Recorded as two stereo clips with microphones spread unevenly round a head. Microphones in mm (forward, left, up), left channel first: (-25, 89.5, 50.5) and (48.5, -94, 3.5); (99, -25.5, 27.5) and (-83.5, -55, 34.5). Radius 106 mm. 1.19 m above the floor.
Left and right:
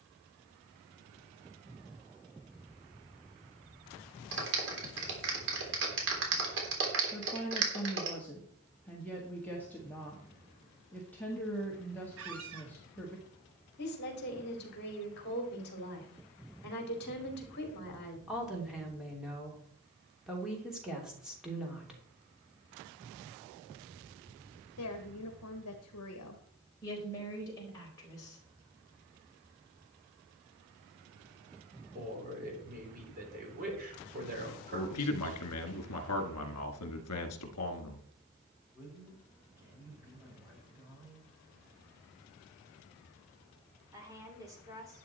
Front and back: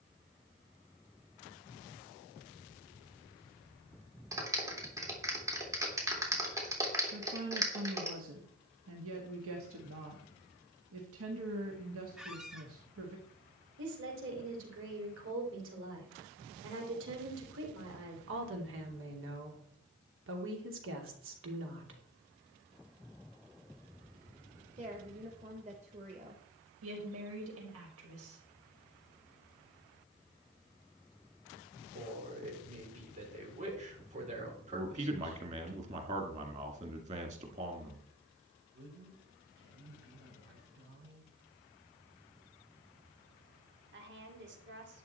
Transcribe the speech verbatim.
The final summer buzzard, and yet we guessed it not. If tenderer industriousness perfect. This letter in a degree recalled me to life, and I determined to quit my island. Aldenham may know, but we his guests do not. There, the uniformed Vetturio. We had married an actress. Or it may be that they wish for their own purpose. I repeated my command with my heart in my mouth and advanced upon them. A hand is thrust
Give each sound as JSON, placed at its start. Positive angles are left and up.
{"t": 4.3, "sound": "a clap", "azimuth_deg": -95, "distance_m": 3.5}
{"t": 7.1, "sound": "a woman speaking", "azimuth_deg": -165, "distance_m": 1.7}
{"t": 12.2, "sound": "a squeak", "azimuth_deg": -85, "distance_m": 1.2}
{"t": 13.8, "sound": "a woman speaking", "azimuth_deg": 155, "distance_m": 3.5}
{"t": 18.3, "sound": "a woman speaking", "azimuth_deg": -155, "distance_m": 3.0}
{"t": 24.8, "sound": "a woman speaking", "azimuth_deg": 130, "distance_m": 1.1}
{"t": 26.8, "sound": "a woman speaking", "azimuth_deg": -175, "distance_m": 4.5}
{"t": 31.9, "sound": "a man speaking", "azimuth_deg": -120, "distance_m": 4.0}
{"t": 34.7, "sound": "a man speaking", "azimuth_deg": 130, "distance_m": 2.0}
{"t": 38.7, "sound": "a man speaking", "azimuth_deg": -145, "distance_m": 6.0}
{"t": 43.9, "sound": "a woman speaking", "azimuth_deg": -145, "distance_m": 3.0}